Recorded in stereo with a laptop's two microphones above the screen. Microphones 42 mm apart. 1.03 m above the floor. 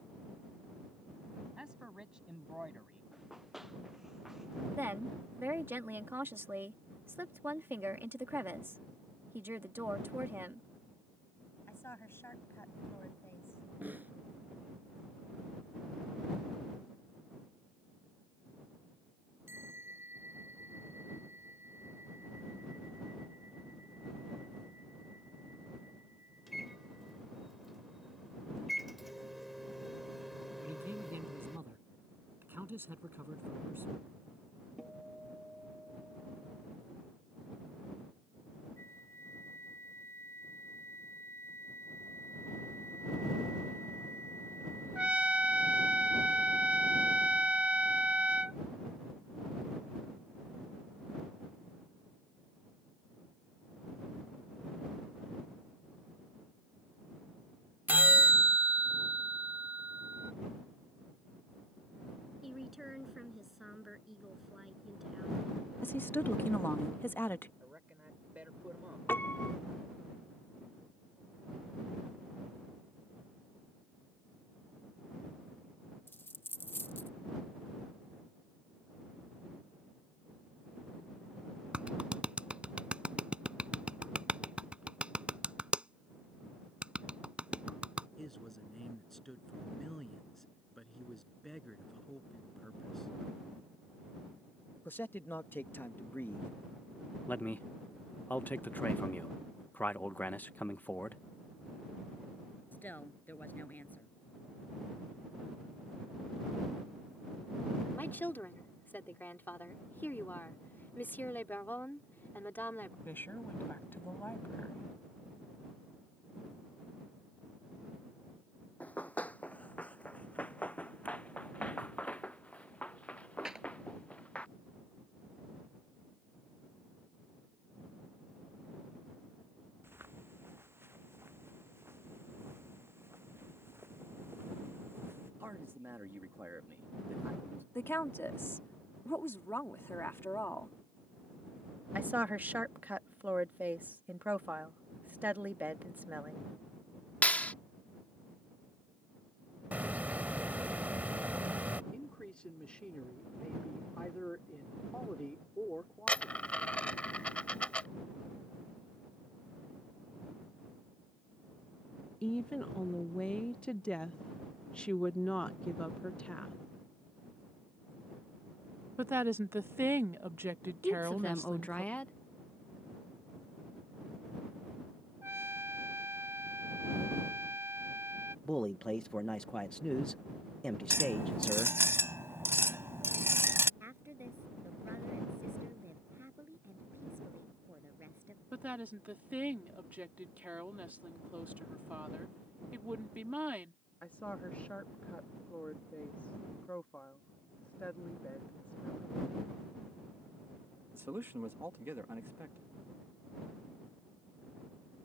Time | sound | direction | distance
1.6 | a man speaking | 20° right (ahead or behind) | ?
3.1 | running footsteps | 5° right (ahead or behind) | ?
4.8 | a woman speaking | 70° right (ahead or behind) | ?
11.7 | a woman speaking | 85° left | ?
13.8 | a snare drum | 50° right (ahead or behind) | ?
19.5 | a bell | 75° right (ahead or behind) | ?
26.5 | a microwave | 5° right (ahead or behind) | ?
30.6 | a man speaking | 60° right (ahead or behind) | ?
34.8 | a guitar | 5° right (ahead or behind) | ?
38.8 | a flute | 85° left | ?
45.0 | a trumpet | 35° right (ahead or behind) | ?
57.9 | a bell | 50° right (ahead or behind) | ?
62.4 | a woman speaking | 5° right (ahead or behind) | ?
65.8 | a woman speaking | 60° left (ahead or behind) | ?
67.6 | a man speaking | 40° right (ahead or behind) | ?
69.1 | a piano | 65° left (ahead or behind) | ?
76.1 | a dropped coin | 60° left (ahead or behind) | ?
81.7 | a clap | 30° right (ahead or behind) | ?
88.2 | a man speaking | 10° left (ahead or behind) | ?
94.8 | a man speaking | 60° left (ahead or behind) | ?
97.3 | a man speaking | 50° left (ahead or behind) | ?
102.7 | a woman speaking | 50° left (ahead or behind) | ?
107.9 | a woman speaking | 55° left (ahead or behind) | ?
113.0 | a woman speaking | 60° left (ahead or behind) | ?
118.8 | running footsteps | 40° left (ahead or behind) | ?
123.5 | a clap | 15° right (ahead or behind) | ?
129.8 | footsteps | 75° right (ahead or behind) | ?
135.4 | a man speaking | 70° right (ahead or behind) | ?
137.8 | a woman speaking | 80° left | ?
141.9 | a woman speaking | 45° right (ahead or behind) | ?
147.2 | a clap | 40° left (ahead or behind) | ?
149.7 | a hiss | 45° right (ahead or behind) | ?
151.9 | a man speaking | 25° left (ahead or behind) | ?
156.1 | a dropped coin | 35° left (ahead or behind) | ?
162.2 | a woman speaking | 25° left (ahead or behind) | ?
169.0 | a woman speaking | 80° right | ?
170.8 | a woman speaking | 40° left (ahead or behind) | ?
175.2 | a trumpet | 85° right | ?
178.4 | a man speaking | 25° left (ahead or behind) | ?
180.9 | a clink | 85° right | ?
183.8 | a woman speaking | 80° right | ?
188.5 | a woman speaking | 45° right (ahead or behind) | ?
194.0 | a woman speaking | 40° left (ahead or behind) | ?
200.9 | a man speaking | 70° right (ahead or behind) | ?